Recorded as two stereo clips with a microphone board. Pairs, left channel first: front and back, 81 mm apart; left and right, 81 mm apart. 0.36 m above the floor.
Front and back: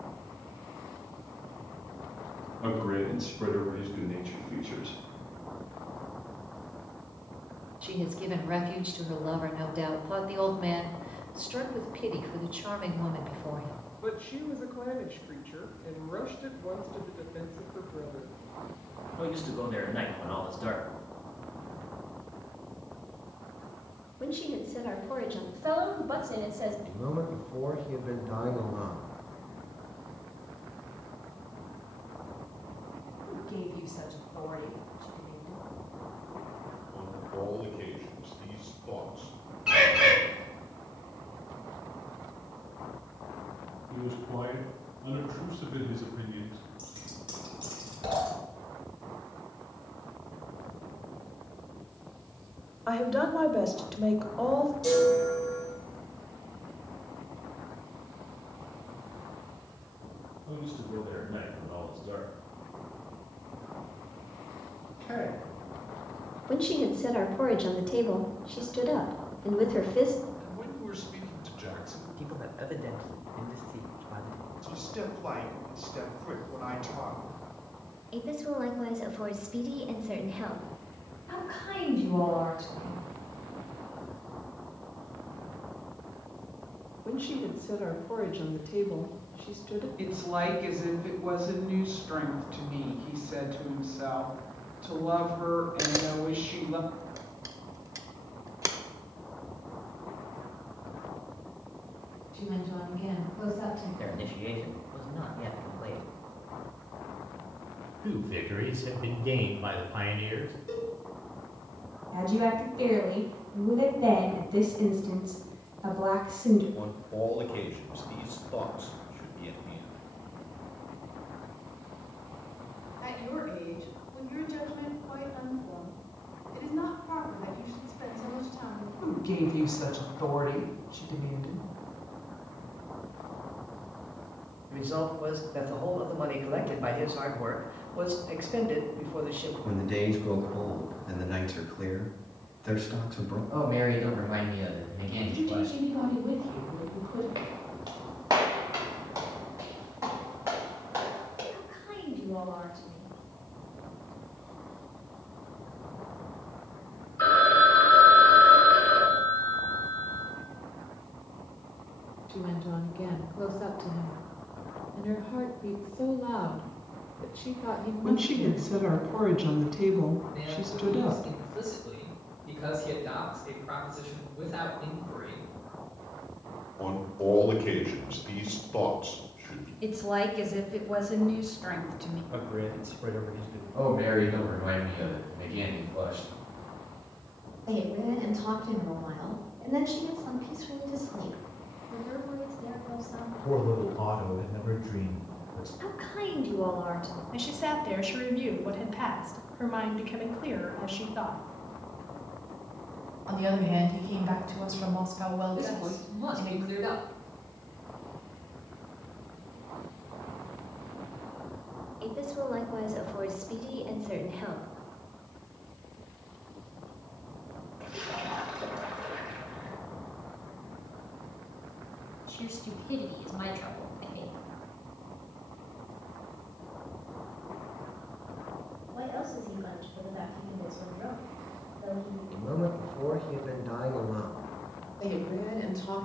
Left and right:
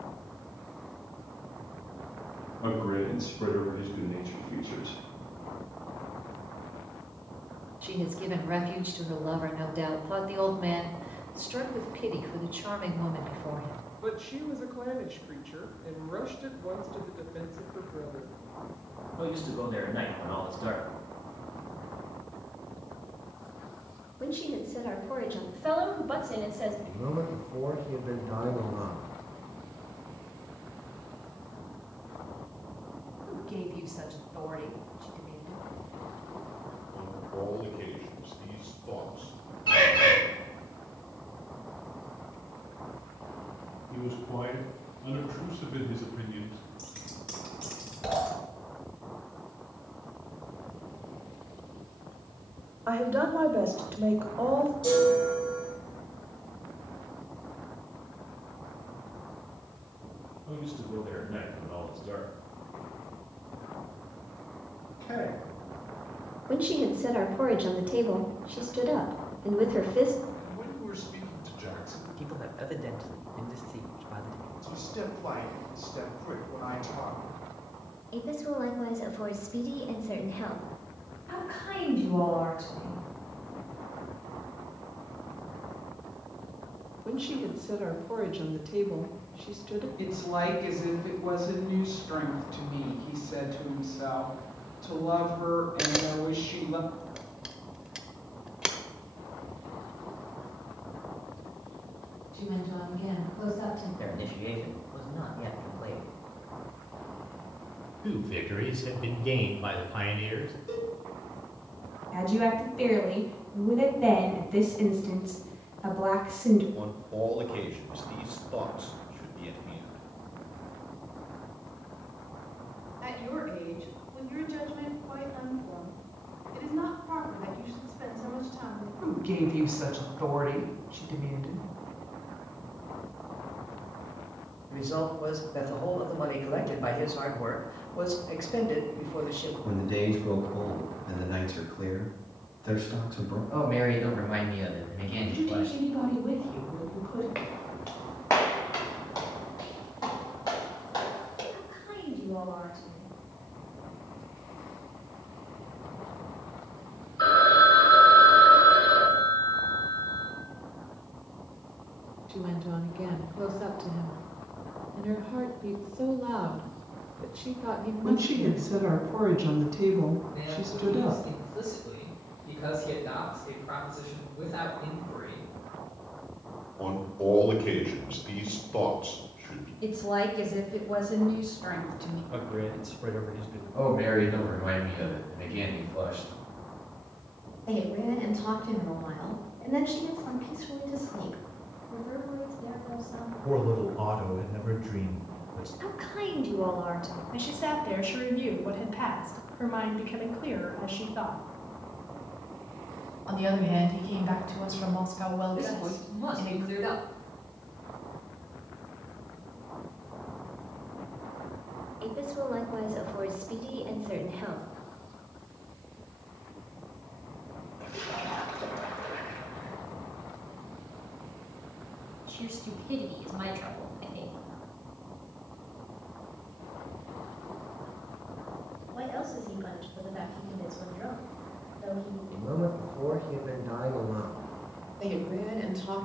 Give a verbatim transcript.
a grid and spread over his good natured features. She has given refuge to her lover, no doubt, thought the old man, struck with pity for the charming woman before him. But she was a clannish creature, and rushed at once to the defense of her brother. I used to go there at night when all is dark. When she had set our porridge on, the fellow who butts in and says, a moment before he had been dying alone. Who gave you such authority? She demanded. On all occasions, these thoughts. He was quiet, unobtrusive in his opinions. I have done my best to make all... I used to go there at night when all was dark. Okay. When she had set our porridge on the table, she stood up, and with her fist... And when you were speaking to Jackson... People have evidently been deceived by the... So step light, step quick when I talk. Apis will likewise afford speedy and certain help. How kind you all are to me. When she had set our porridge on the table, she stood up. It's like as if it was a new strength to me, he said to himself, to love her and know as she loved. She went on again, close up to him. Their initiation was not yet complete. Two victories had been gained by the pioneers. Had you acted fairly, you would have been, at this instance, a black cinder. On all occasions, these thoughts should be at hand. At your age, with your judgment quite unformed, it is not proper that you should spend so much time with him. Who gave you such authority? She demanded. The result was that the whole of the money collected by his hard work was expended before the ship. When the days grow cold and the nights are clear, their stocks are broken. Oh, Mary, don't remind me of it. And again, did you take anybody with you who you couldn't? How kind you all are to me. She went on again, close up to him, and her heart beat so loud that she thought he must. When she had set our porridge on the table, she stood up. Implicitly, because he adopts a proposition without inquiry. On all occasions, these thoughts should be. It's like as if it was a new strength to me. A grid spread over his good. Oh, Mary, don't remind me of it. And again, he flushed. They had read and talked to him a while, and then she had sunk peacefully to sleep. With her words, therefore, some... Poor little Otto had never dreamed. How kind you all are to me. As she sat there, she reviewed what had passed, her mind becoming clearer as she thought. On the other hand, he came back to us from Moscow well dressed. This point must be cleared up. Apis will likewise afford speedy and certain help. Sheer stupidity is my trouble, I think. Why else is he punished for the fact he commits when drunk? Though he... A moment before he had been dying alone. They had read and talked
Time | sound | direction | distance
2.6 | a man speaking | 90° left | 3 m
7.8 | a woman speaking | 125° right | 0.9 m
14.0 | a woman speaking | 15° right | 1.0 m
19.2 | a man speaking | 75° left | 2.5 m
24.2 | a woman speaking | 50° left | 1.2 m
25.5 | a woman speaking | straight behind | 1.6 m
26.9 | a man speaking | 115° right | 1.0 m
33.3 | a woman speaking | 10° right | 1.6 m
36.9 | a man speaking | 70° left | 1.4 m
39.7 | a bird | 100° left | 2.5 m
43.9 | a man speaking | 140° left | 2.5 m
46.8 | scissors | 170° left | 3.5 m
52.9 | a woman speaking | 90° right | 0.8 m
54.8 | a chime | 85° left | 3.5 m
60.5 | a man speaking | 175° right | 2.5 m
65.0 | a man speaking | 70° left | 1.9 m
66.5 | a woman speaking | 60° right | 1.0 m
70.4 | a man speaking | 100° left | 1.7 m
72.2 | a man speaking | 170° right | 0.8 m
74.6 | a man speaking | 100° left | 1.5 m
78.1 | a woman speaking | 105° left | 1.0 m
81.3 | a woman speaking | 40° left | 2 m
87.0 | a woman speaking | 25° right | 1.1 m
90.0 | a woman speaking | 110° left | 1.9 m
95.8 | a camera shutter | 165° right | 0.5 m
102.3 | a woman speaking | 60° left | 3 m
104.0 | a man speaking | 55° left | 1.3 m
108.0 | a man speaking | 165° left | 0.9 m
110.7 | a cowbell | 45° left | 2 m
112.1 | a woman speaking | 175° left | 2.5 m
116.8 | a man speaking | 25° right | 1.1 m
123.0 | a woman speaking | 25° right | 1.6 m
129.0 | a woman speaking | 25° right | 1.6 m
134.7 | a man speaking | 120° left | 1.3 m
139.6 | a man speaking | 80° left | 3 m
143.5 | a man speaking | 155° left | 2.5 m
145.2 | a woman speaking | 155° left | 2 m
147.3 | footsteps | 175° left | 1.4 m
151.5 | a woman speaking | 80° left | 3.5 m
157.2 | a phone ringing | 55° left | 2.5 m
162.3 | a woman speaking | 35° right | 0.9 m
168.0 | a woman speaking | 100° right | 0.9 m
170.3 | a man speaking | 95° left | 2 m
176.8 | a man speaking | 35° left | 1.2 m
179.8 | a woman speaking | 90° left | 1.6 m
182.3 | a man speaking | 175° right | 1.3 m
183.7 | a man speaking | 140° left | 2.5 m
187.7 | a woman speaking | 155° left | 2 m
191.9 | a woman speaking | 85° left | 3 m
193.4 | a man speaking | 5° right | 1.5 m
195.8 | a woman speaking | 25° right | 1.0 m
197.3 | a woman speaking | 90° left | 1.2 m
203.3 | a woman speaking | 145° left | 1.6 m
205.5 | a man speaking | 145° left | 2.5 m
212.0 | a woman speaking | 120° right | 0.9 m
217.8 | a splash | 110° left | 1.6 m
222.3 | a woman speaking | 40° right | 1.3 m
228.9 | a woman speaking | 170° left | 2.5 m
232.3 | a man speaking | 70° right | 1.3 m
235.0 | a woman speaking | 10° right | 1.5 m